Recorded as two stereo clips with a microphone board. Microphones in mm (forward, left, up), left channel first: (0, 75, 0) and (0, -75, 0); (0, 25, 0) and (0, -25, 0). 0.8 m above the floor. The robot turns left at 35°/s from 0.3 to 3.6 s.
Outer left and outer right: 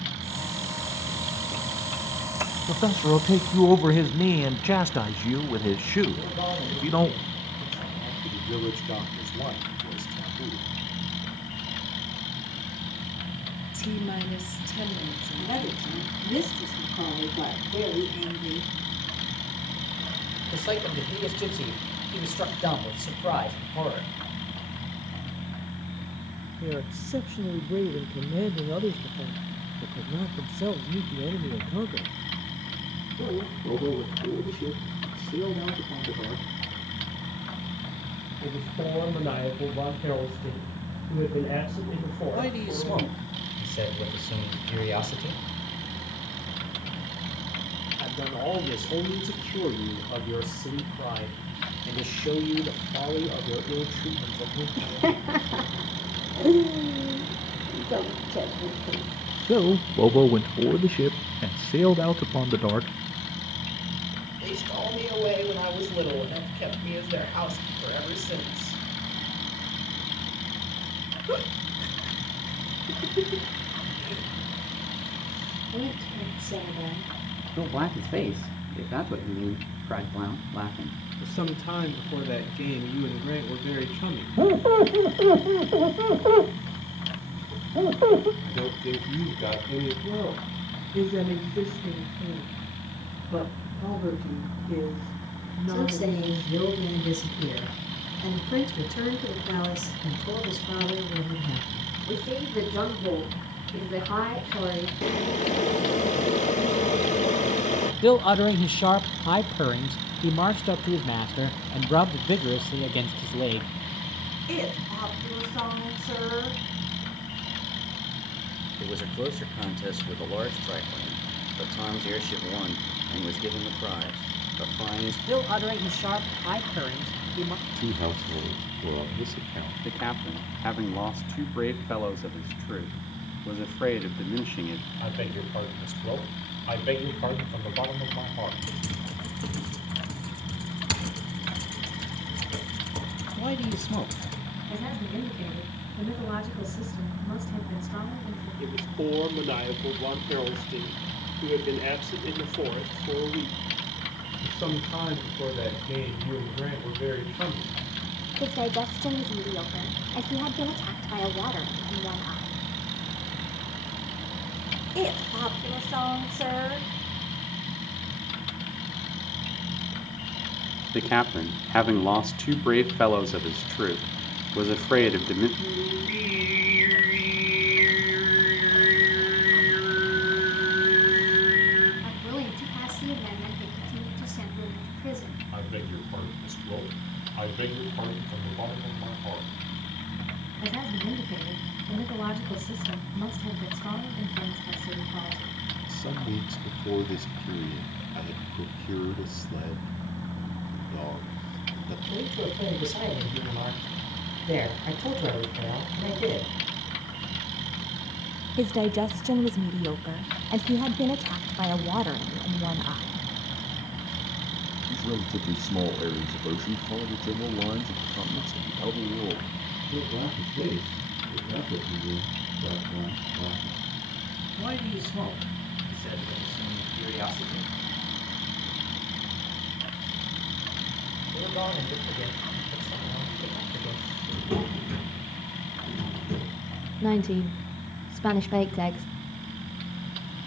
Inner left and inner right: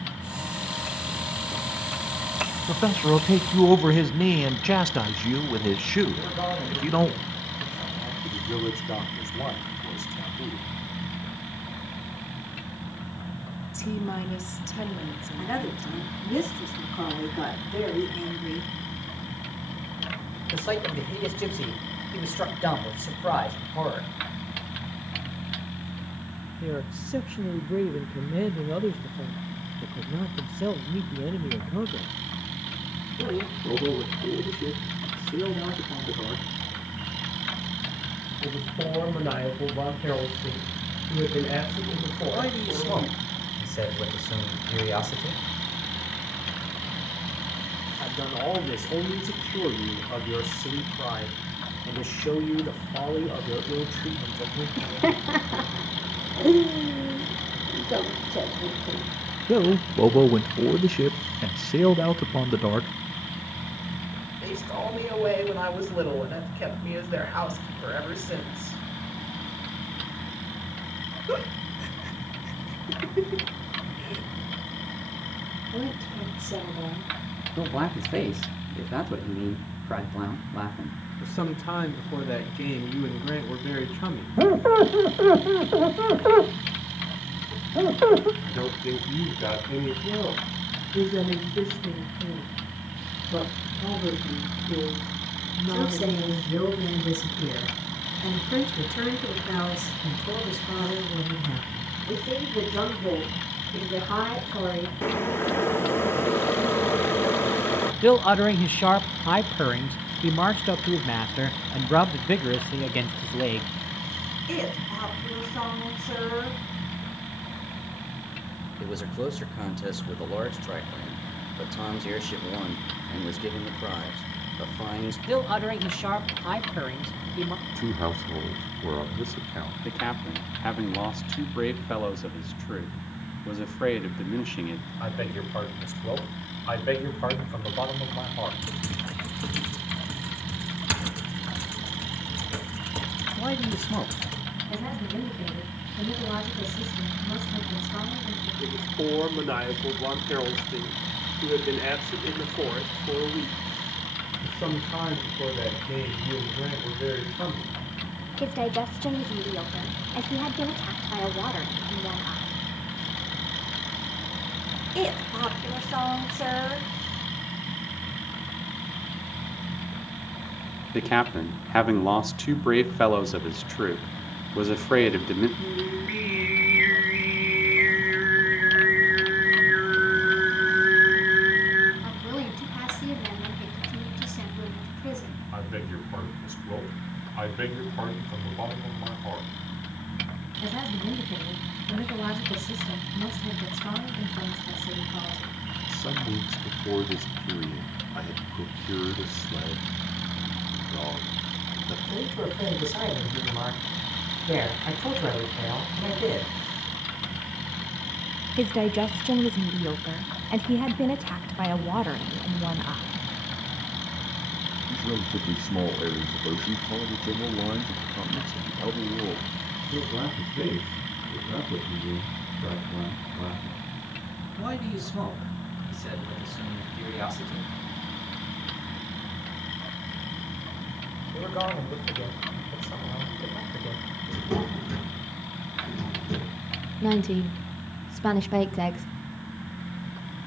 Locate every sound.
2.7 s a man speaking: 55° left, 0.6 m; by 7.1 s 25° left, 0.6 m
6.1 s a man speaking: 45° left (ahead or behind), 5.5 m
8.2 s a man speaking: 65° left (ahead or behind), 2 m
13.7 s a woman speaking: 70° left (ahead or behind), 2 m
15.4 s a woman speaking: 40° left (ahead or behind), 6.5 m
20.5 s a man speaking: 35° left (ahead or behind), 3.5 m
26.6 s a man speaking: 20° right (ahead or behind), 0.5 m
33.2 s a man speaking: 35° left (ahead or behind), 7 m
38.4 s a man speaking: 30° left (ahead or behind), 4 m
42.3 s a man speaking: 70° left (ahead or behind), 3 m
48.0 s a man speaking: 55° left (ahead or behind), 2.5 m
54.8 s laughter: 20° right (ahead or behind), 1.2 m
59.5 s a man speaking: 10° left (ahead or behind), 0.6 m
64.4 s a man speaking: 45° right (ahead or behind), 4 m
71.3 s a giggle: 15° right (ahead or behind), 1.9 m
75.7 s a woman speaking: 30° right (ahead or behind), 9 m
77.6 s a man speaking: 10° right (ahead or behind), 1.7 m
81.2 s a man speaking: 55° left (ahead or behind), 1.5 m
84.4 s a squeak: 40° right (ahead or behind), 0.5 m
88.4 s a man speaking: 45° left (ahead or behind), 4.5 m
90.0 s a woman speaking: 10° right (ahead or behind), 9.5 m
95.7 s a woman speaking: 30° left (ahead or behind), 6.5 m
102.1 s a woman speaking: centre (ahead or behind), 8 m
105.0 s boiling: 55° left (ahead or behind), 0.5 m
108.0 s a man speaking: 35° left (ahead or behind), 0.5 m
114.5 s a woman speaking: 15° left (ahead or behind), 6 m
118.8 s a man speaking: 5° right (ahead or behind), 1.2 m
125.3 s a man speaking: 20° right (ahead or behind), 1.3 m
127.7 s a man speaking: 65° right (ahead or behind), 1.2 m
129.8 s a man speaking: 10° left (ahead or behind), 1.2 m
135.0 s a man speaking: 60° left (ahead or behind), 4.5 m
138.6 s typing on a keyboard: 30° right (ahead or behind), 2.5 m
143.4 s a man speaking: 55° left (ahead or behind), 1.3 m
144.7 s a woman speaking: centre (ahead or behind), 7.5 m
148.6 s a man speaking: 45° right (ahead or behind), 2.5 m
154.4 s a man speaking: centre (ahead or behind), 4 m
158.4 s a woman speaking: 20° left (ahead or behind), 1.9 m
164.9 s a woman speaking: 15° right (ahead or behind), 2.5 m
170.9 s a man speaking: 5° left (ahead or behind), 1.2 m
175.6 s singing: 35° right (ahead or behind), 3.5 m
182.0 s a woman speaking: 15° left (ahead or behind), 7 m
185.5 s a man speaking: 40° right (ahead or behind), 4 m
190.6 s a woman speaking: 10° right (ahead or behind), 6 m
195.9 s a man speaking: 70° left (ahead or behind), 1.5 m
202.1 s a man speaking: 55° right (ahead or behind), 4 m
208.6 s a woman speaking: 20° right (ahead or behind), 0.9 m
214.9 s a man speaking: 25° right (ahead or behind), 0.9 m
219.9 s a man speaking: 50° right (ahead or behind), 8 m
224.6 s a man speaking: 10° right (ahead or behind), 8.5 m
231.3 s a man speaking: 70° left (ahead or behind), 3 m
234.3 s a drawer: 15° right (ahead or behind), 3.5 m
237.0 s a woman speaking: 5° left (ahead or behind), 0.7 m